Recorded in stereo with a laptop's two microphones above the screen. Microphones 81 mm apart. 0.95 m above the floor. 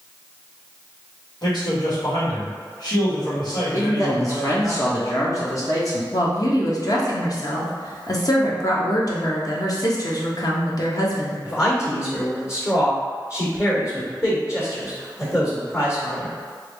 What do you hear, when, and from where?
1.4 s a man speaking: 55° left (ahead or behind), 1.6 m
3.7 s a man speaking: 40° left (ahead or behind), 0.8 m
6.1 s a woman speaking: 50° left (ahead or behind), 0.9 m
11.4 s a man speaking: 40° left (ahead or behind), 1.7 m